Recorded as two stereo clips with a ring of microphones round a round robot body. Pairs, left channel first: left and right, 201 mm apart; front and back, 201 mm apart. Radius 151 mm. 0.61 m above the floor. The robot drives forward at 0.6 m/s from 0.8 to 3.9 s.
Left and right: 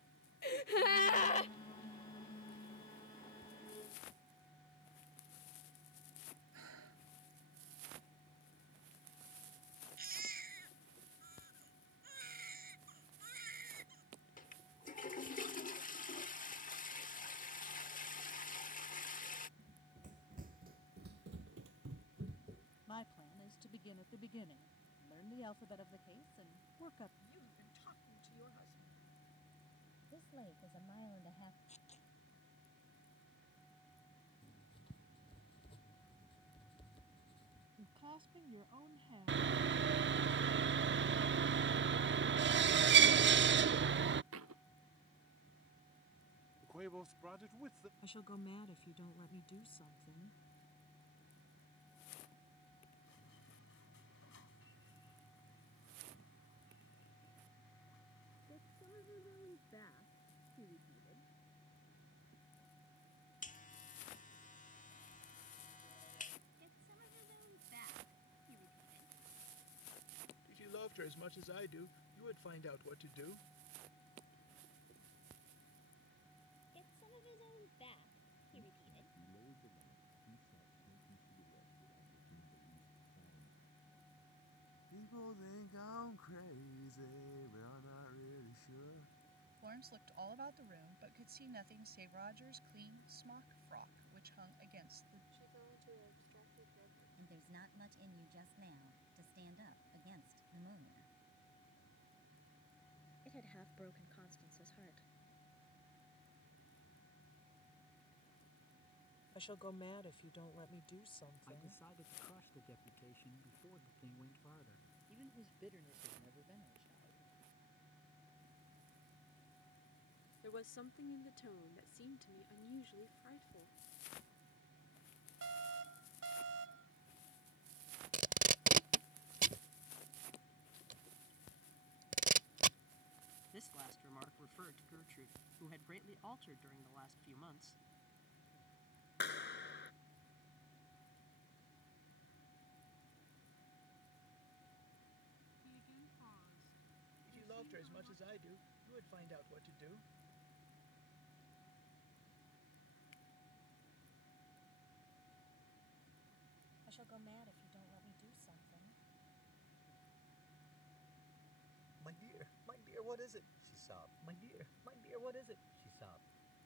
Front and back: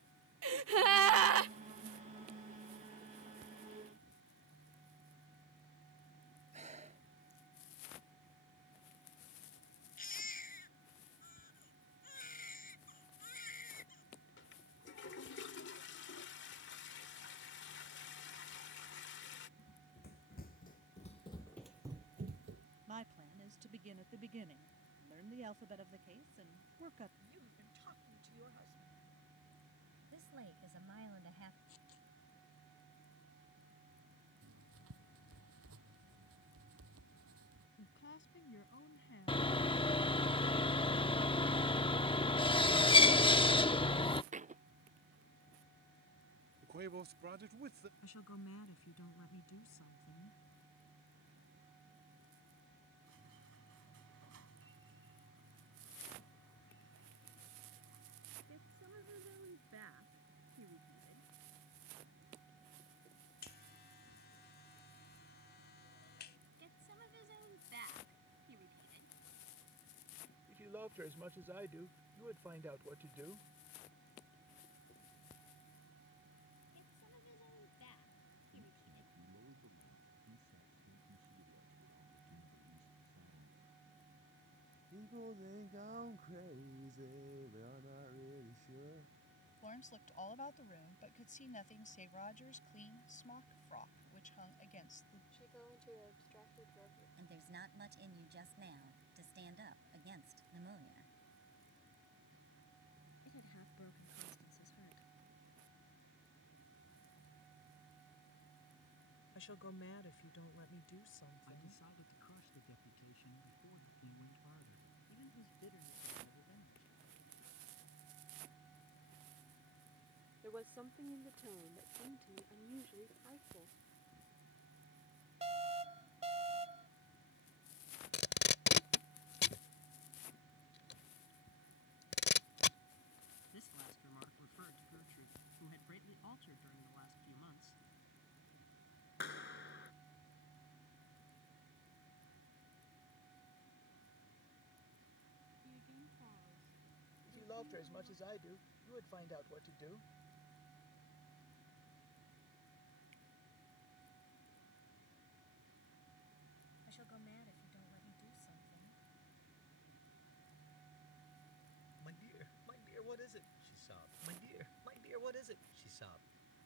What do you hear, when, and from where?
0.4 s a gasp: 145° left; by 1.5 s 160° left
6.5 s breathing: 125° right
10.0 s a baby crying: 45° right
14.4 s a toilet flushing: 40° left
19.6 s running footsteps: 35° right; by 22.7 s 165° right
22.9 s a woman speaking: 145° left
27.2 s a woman speaking: 135° left
30.1 s a woman speaking: 165° left
31.7 s tearing paper: 35° left
34.4 s writing: 165° left
37.8 s a woman speaking: 25° right
39.3 s sawing: 65° right
44.3 s a thud: 125° right
46.6 s a man speaking: 175° right
48.0 s a woman speaking: 25° left
53.0 s a squeak: 135° left
58.5 s a woman speaking: 170° left
63.4 s a buzzer: 40° left
66.6 s a woman speaking: 150° right
70.5 s a man speaking: 100° left
76.7 s a woman speaking: 30° left
78.5 s a man speaking: 155° left
84.9 s singing: 115° left
89.6 s a woman speaking: 50° right
95.3 s a woman speaking: 85° right
97.2 s a woman speaking: 145° right
103.2 s a woman speaking: 5° left
109.3 s a woman speaking: 25° left
111.5 s a man speaking: 10° left
115.1 s a man speaking: 5° right
120.4 s a woman speaking: 95° left
125.4 s an alarm: 120° right
128.1 s tape being pulled: 35° right
133.5 s a woman speaking: straight ahead
139.2 s a clap: 55° left
145.6 s a woman speaking: 110° left
147.2 s a man speaking: 70° right
153.1 s a finger snap: 110° left
156.8 s a woman speaking: 30° right
162.0 s a man speaking: 15° right
164.2 s a man speaking: 175° right